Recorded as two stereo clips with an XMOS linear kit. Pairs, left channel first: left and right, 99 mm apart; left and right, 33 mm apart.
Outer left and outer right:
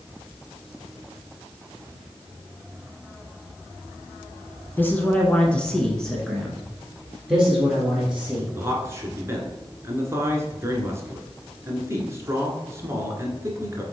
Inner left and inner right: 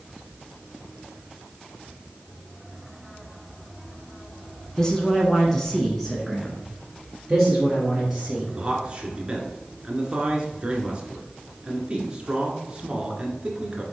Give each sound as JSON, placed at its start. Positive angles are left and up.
{"t": 4.8, "sound": "a man speaking", "side_deg": 20, "distance_m": 1.3}
{"t": 8.6, "sound": "a man speaking", "side_deg": -25, "distance_m": 1.5}